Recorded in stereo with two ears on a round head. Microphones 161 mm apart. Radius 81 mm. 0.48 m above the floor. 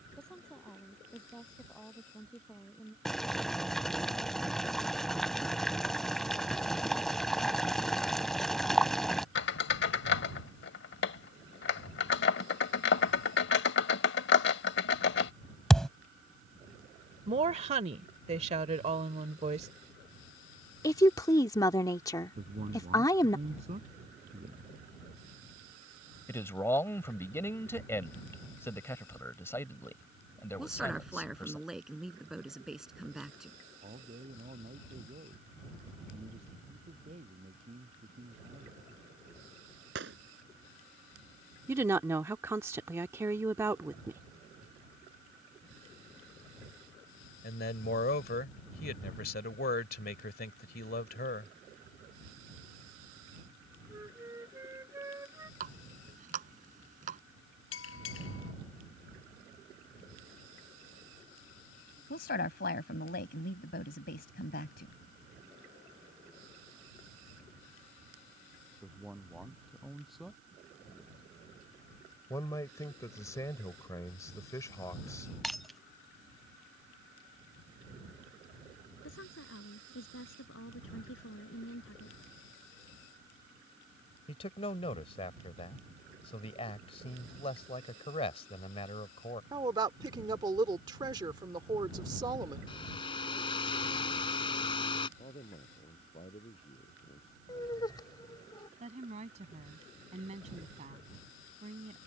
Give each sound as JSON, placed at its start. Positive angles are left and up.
{"t": 0.2, "sound": "a woman speaking", "side_deg": 5}
{"t": 3.0, "sound": "boiling", "side_deg": 0}
{"t": 9.3, "sound": "a squeak", "side_deg": 70}
{"t": 15.7, "sound": "a thud", "side_deg": 5}
{"t": 17.3, "sound": "a woman speaking", "side_deg": -40}
{"t": 20.8, "sound": "a woman speaking", "side_deg": 20}
{"t": 22.4, "sound": "a man speaking", "side_deg": -40}
{"t": 26.3, "sound": "a man speaking", "side_deg": 15}
{"t": 30.6, "sound": "a woman speaking", "side_deg": -5}
{"t": 33.8, "sound": "a man speaking", "side_deg": -35}
{"t": 40.0, "sound": "a gunshot", "side_deg": -65}
{"t": 41.7, "sound": "a woman speaking", "side_deg": -15}
{"t": 47.4, "sound": "a man speaking", "side_deg": 55}
{"t": 53.9, "sound": "a flute", "side_deg": -15}
{"t": 55.6, "sound": "a running tap", "side_deg": -50}
{"t": 57.7, "sound": "a bell", "side_deg": 75}
{"t": 62.1, "sound": "a woman speaking", "side_deg": 60}
{"t": 68.8, "sound": "a man speaking", "side_deg": 0}
{"t": 72.3, "sound": "a man speaking", "side_deg": 20}
{"t": 75.4, "sound": "breaking glass", "side_deg": 0}
{"t": 79.0, "sound": "a woman speaking", "side_deg": 80}
{"t": 84.3, "sound": "a man speaking", "side_deg": 30}
{"t": 89.5, "sound": "a woman speaking", "side_deg": -25}
{"t": 92.7, "sound": "a hair dryer", "side_deg": 30}
{"t": 95.2, "sound": "a man speaking", "side_deg": 30}
{"t": 97.5, "sound": "laughter", "side_deg": 25}
{"t": 98.8, "sound": "a woman speaking", "side_deg": -35}